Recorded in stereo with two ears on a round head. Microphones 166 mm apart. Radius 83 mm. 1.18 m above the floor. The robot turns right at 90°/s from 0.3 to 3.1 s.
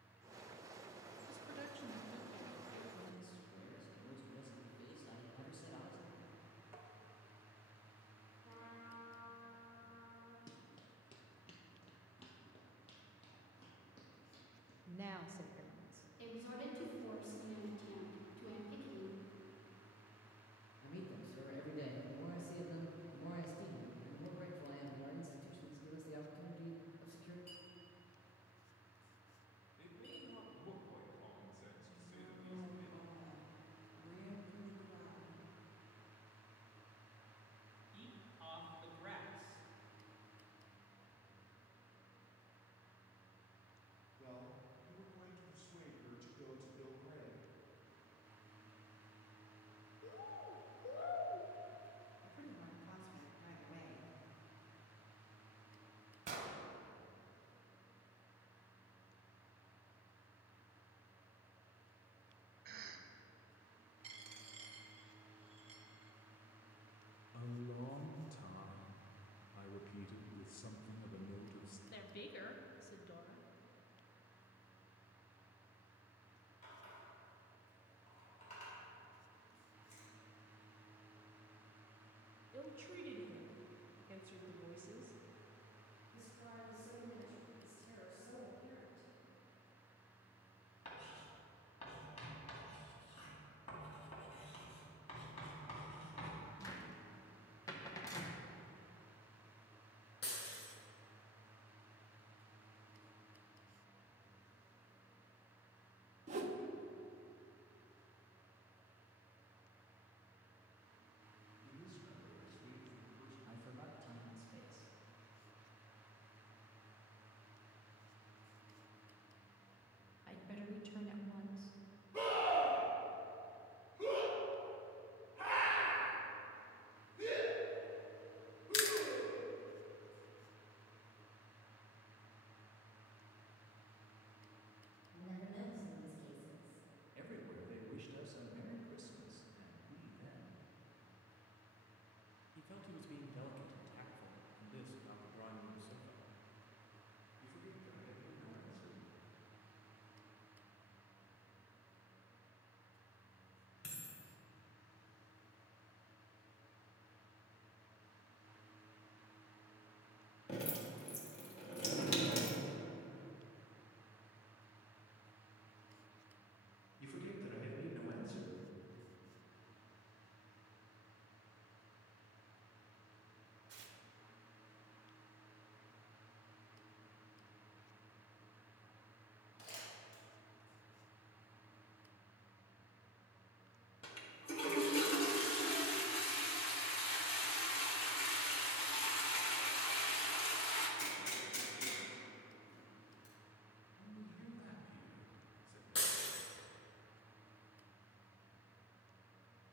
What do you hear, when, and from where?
1.3 s a woman speaking: 85° right, 0.8 m; by 2.8 s 55° left, 0.8 m
2.9 s a man speaking: 40° left (ahead or behind), 1.3 m; by 6.3 s 30° left (ahead or behind), 1.3 m
6.7 s tapping: 15° right (ahead or behind), 1.1 m
8.4 s a trumpet: 20° left (ahead or behind), 1.7 m
10.5 s running footsteps: 25° left (ahead or behind), 1.2 m; by 14.8 s 35° left (ahead or behind), 3.5 m
14.9 s a woman speaking: 10° right (ahead or behind), 0.6 m
16.2 s a woman speaking: 75° left (ahead or behind), 2.5 m
20.8 s a man speaking: 55° left (ahead or behind), 0.8 m
27.5 s a clink: 35° left (ahead or behind), 3 m
29.8 s a man speaking: 40° left (ahead or behind), 1.7 m
31.9 s a woman speaking: 55° left (ahead or behind), 2 m
37.9 s a man speaking: 10° right (ahead or behind), 1.7 m
44.2 s a man speaking: 30° left (ahead or behind), 1.1 m
50.0 s a bird: 65° left (ahead or behind), 0.6 m
52.2 s a woman speaking: 40° left (ahead or behind), 1.6 m
56.3 s an explosion: 45° right (ahead or behind), 1.3 m
62.6 s a cough: 55° right (ahead or behind), 0.8 m
64.0 s a dropped coin: 35° right (ahead or behind), 0.8 m
67.3 s a man speaking: 50° left (ahead or behind), 0.5 m
71.9 s a woman speaking: 55° left (ahead or behind), 0.8 m
76.6 s a running tap: 45° left (ahead or behind), 3 m
82.5 s a woman speaking: 10° right (ahead or behind), 0.8 m
86.1 s a woman speaking: 30° left (ahead or behind), 1.7 m
90.8 s writing: 40° left (ahead or behind), 2 m
96.6 s a cupboard door: 20° left (ahead or behind), 0.8 m
100.2 s breaking glass: 60° left (ahead or behind), 2.5 m
106.3 s a whoosh: 40° right (ahead or behind), 0.7 m
111.6 s a man speaking: 25° left (ahead or behind), 2.5 m
113.5 s a man speaking: 15° right (ahead or behind), 0.9 m
120.3 s a woman speaking: 5° left (ahead or behind), 1.1 m
122.1 s a scream: 10° left (ahead or behind), 2.5 m
128.7 s chewing: 85° left, 0.7 m
135.1 s a woman speaking: 40° left (ahead or behind), 2.5 m
137.2 s a man speaking: 45° right (ahead or behind), 1.4 m
142.6 s a man speaking: 40° left (ahead or behind), 0.9 m
147.4 s a man speaking: 90° left, 3 m
153.8 s a dropped coin: 55° left (ahead or behind), 1.9 m
160.5 s dripping: 35° left (ahead or behind), 1.6 m
167.0 s a man speaking: 85° left, 2.5 m
173.7 s tearing paper: 65° right (ahead or behind), 1.1 m
179.6 s crumpling: 40° left (ahead or behind), 2 m
184.0 s a toilet flushing: 35° left (ahead or behind), 1.3 m
191.0 s a gunshot: 45° left (ahead or behind), 3 m
194.0 s a man speaking: 70° left (ahead or behind), 1.6 m
195.9 s breaking glass: 70° left (ahead or behind), 3 m